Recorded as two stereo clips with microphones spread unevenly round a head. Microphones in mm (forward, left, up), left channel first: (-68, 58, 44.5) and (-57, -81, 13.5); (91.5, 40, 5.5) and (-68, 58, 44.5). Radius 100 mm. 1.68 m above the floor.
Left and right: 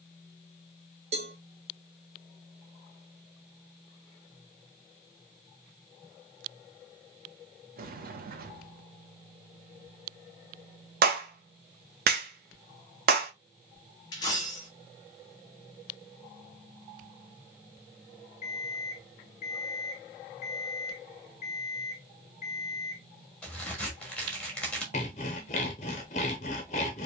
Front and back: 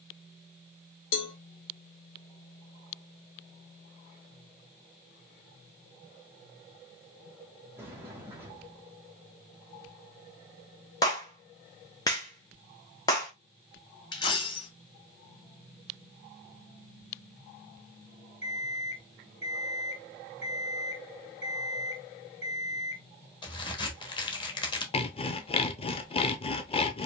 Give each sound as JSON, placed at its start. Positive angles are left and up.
{"t": 1.1, "sound": "a cowbell", "azimuth_deg": -20, "distance_m": 0.7}
{"t": 7.8, "sound": "a sliding door", "azimuth_deg": -105, "distance_m": 0.9}
{"t": 11.0, "sound": "a clap", "azimuth_deg": -85, "distance_m": 0.9}
{"t": 14.1, "sound": "a dropped coin", "azimuth_deg": 60, "distance_m": 1.2}
{"t": 18.4, "sound": "an alarm clock", "azimuth_deg": 50, "distance_m": 2.0}
{"t": 23.4, "sound": "a crack", "azimuth_deg": 50, "distance_m": 1.1}
{"t": 24.9, "sound": "sawing", "azimuth_deg": 55, "distance_m": 0.7}